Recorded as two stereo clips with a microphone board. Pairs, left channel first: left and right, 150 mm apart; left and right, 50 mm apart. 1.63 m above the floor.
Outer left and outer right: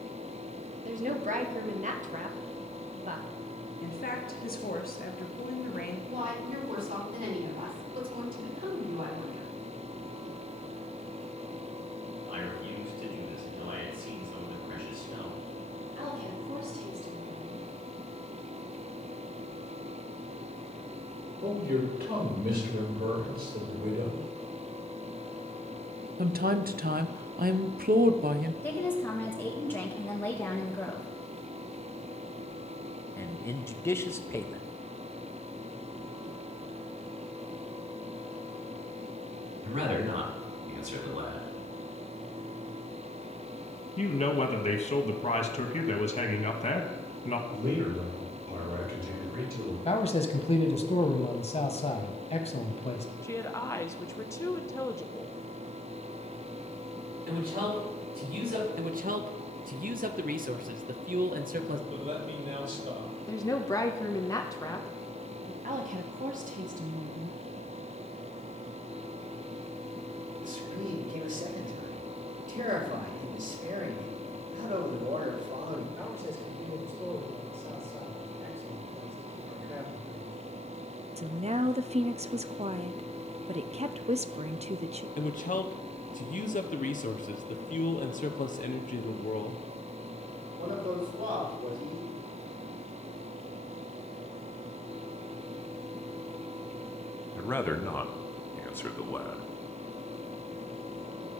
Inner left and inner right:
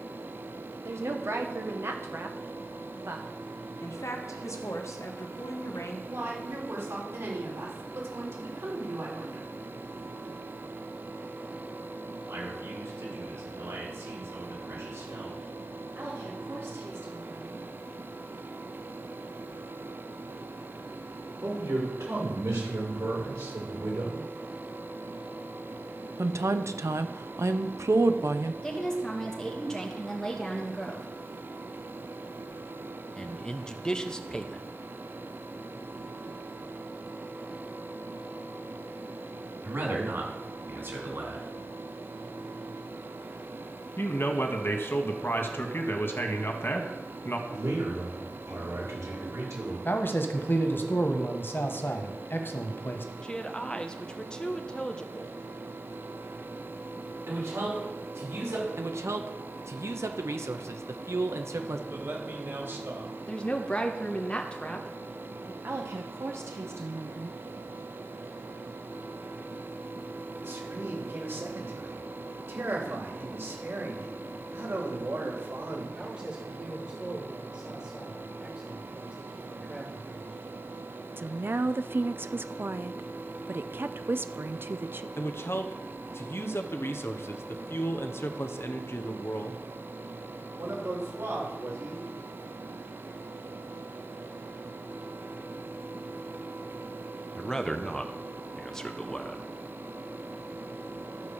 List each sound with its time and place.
0.8 s a woman speaking: 55° right (ahead or behind), 1.6 m
3.8 s a woman speaking: 80° left, 1.6 m
6.1 s a woman speaking: 65° right (ahead or behind), 4 m
12.3 s a man speaking: 75° right (ahead or behind), 5 m
15.9 s a woman speaking: 70° right (ahead or behind), 3 m
21.4 s a man speaking: 90° right, 7 m
26.2 s a woman speaking: 75° right (ahead or behind), 0.8 m
28.6 s a woman speaking: 15° left (ahead or behind), 2 m
33.1 s a man speaking: 15° left (ahead or behind), 0.9 m
39.6 s a man speaking: 55° right (ahead or behind), 4 m
44.0 s a man speaking: 50° left (ahead or behind), 1.6 m
47.5 s a man speaking: 90° right, 5.5 m
49.9 s a man speaking: 45° left (ahead or behind), 1.4 m
53.2 s a woman speaking: 20° left (ahead or behind), 1.0 m
57.3 s a man speaking: 80° right, 5.5 m
58.8 s a man speaking: 65° right (ahead or behind), 1.1 m
61.9 s a man speaking: 55° right (ahead or behind), 3.5 m
63.3 s a woman speaking: 20° left (ahead or behind), 1.1 m
65.6 s a woman speaking: 60° right (ahead or behind), 0.9 m
70.4 s a man speaking: 55° right (ahead or behind), 3 m
76.0 s a man speaking: 15° right (ahead or behind), 3 m
81.2 s a woman speaking: 45° right (ahead or behind), 0.6 m
85.2 s a man speaking: 60° left (ahead or behind), 0.8 m
90.6 s a man speaking: 75° right (ahead or behind), 4.5 m
97.4 s a man speaking: 15° left (ahead or behind), 1.0 m